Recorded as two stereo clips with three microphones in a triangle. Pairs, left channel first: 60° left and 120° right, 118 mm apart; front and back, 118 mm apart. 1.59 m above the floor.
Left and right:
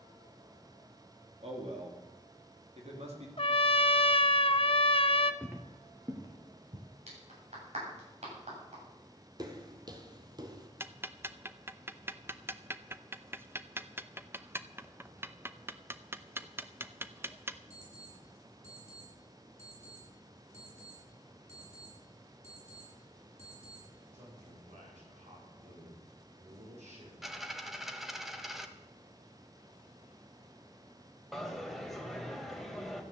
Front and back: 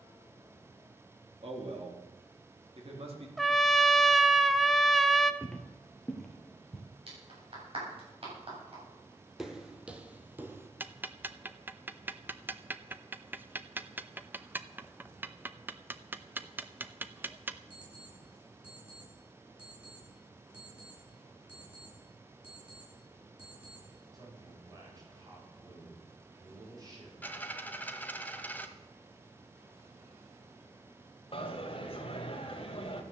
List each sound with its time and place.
1.4 s a man speaking: 145° right, 4 m
3.4 s a trumpet: 90° left, 0.8 m
5.4 s footsteps: 75° right, 1.7 m; by 6.8 s 90° right, 2.5 m
7.1 s a clap: 140° right, 8.5 m
9.4 s footsteps: 95° right, 2.0 m; by 10.7 s 130° right, 1.9 m
10.8 s ticking: 140° right, 0.8 m
17.7 s an alarm clock: 100° right, 9 m
24.1 s a man speaking: 125° right, 5 m
27.2 s a dropped coin: 40° right, 1.4 m
31.3 s a dropped coin: 30° right, 2.5 m